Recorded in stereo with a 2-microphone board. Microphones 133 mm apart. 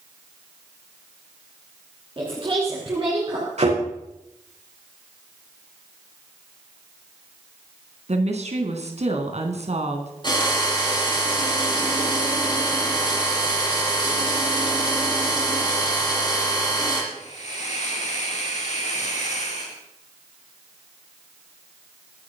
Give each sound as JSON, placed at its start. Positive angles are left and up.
{"t": 2.2, "sound": "a woman speaking", "side_deg": -40, "distance_m": 3.0}
{"t": 3.6, "sound": "a thud", "side_deg": -55, "distance_m": 9.5}
{"t": 8.1, "sound": "a woman speaking", "side_deg": -60, "distance_m": 2.0}
{"t": 10.2, "sound": "a drill", "side_deg": 35, "distance_m": 5.5}
{"t": 17.1, "sound": "a hiss", "side_deg": 60, "distance_m": 3.0}